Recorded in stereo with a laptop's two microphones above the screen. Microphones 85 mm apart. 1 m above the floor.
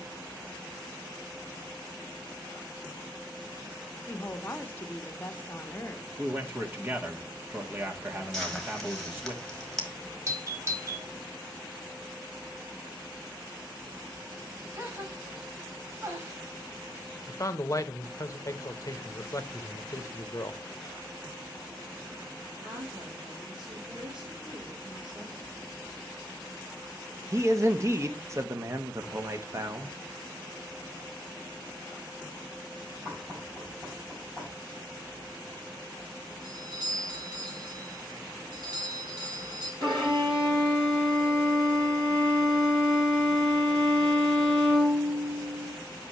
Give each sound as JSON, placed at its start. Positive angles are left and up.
{"t": 4.1, "sound": "a woman speaking", "side_deg": 25, "distance_m": 1.3}
{"t": 6.2, "sound": "a man speaking", "side_deg": -25, "distance_m": 1.5}
{"t": 8.3, "sound": "frying", "side_deg": 5, "distance_m": 1.4}
{"t": 10.3, "sound": "a doorbell", "side_deg": -35, "distance_m": 1.2}
{"t": 14.8, "sound": "a gasp", "side_deg": -35, "distance_m": 3.0}
{"t": 17.3, "sound": "a man speaking", "side_deg": 40, "distance_m": 1.0}
{"t": 22.6, "sound": "a woman speaking", "side_deg": -65, "distance_m": 4.0}
{"t": 27.3, "sound": "a man speaking", "side_deg": -35, "distance_m": 0.8}
{"t": 33.0, "sound": "knocking", "side_deg": -25, "distance_m": 6.0}
{"t": 36.4, "sound": "a doorbell", "side_deg": -60, "distance_m": 2.5}
{"t": 39.8, "sound": "a violin", "side_deg": -55, "distance_m": 6.5}